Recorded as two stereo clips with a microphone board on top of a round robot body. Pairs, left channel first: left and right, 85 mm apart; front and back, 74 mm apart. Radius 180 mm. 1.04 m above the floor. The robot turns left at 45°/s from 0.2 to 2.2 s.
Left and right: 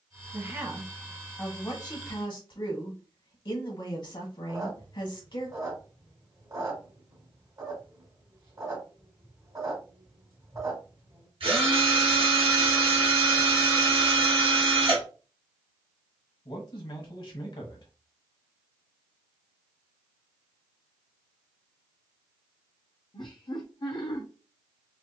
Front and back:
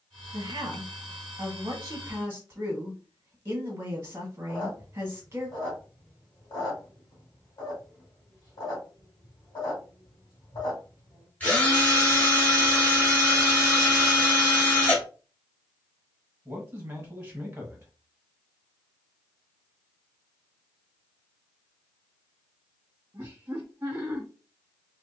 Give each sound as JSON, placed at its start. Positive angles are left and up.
{"t": 0.3, "sound": "a woman speaking", "azimuth_deg": -155, "distance_m": 1.6}
{"t": 4.5, "sound": "a squeak", "azimuth_deg": -30, "distance_m": 1.6}
{"t": 11.4, "sound": "a drill", "azimuth_deg": -70, "distance_m": 2.0}
{"t": 16.4, "sound": "a man speaking", "azimuth_deg": 115, "distance_m": 1.6}
{"t": 23.1, "sound": "laughter", "azimuth_deg": 120, "distance_m": 0.7}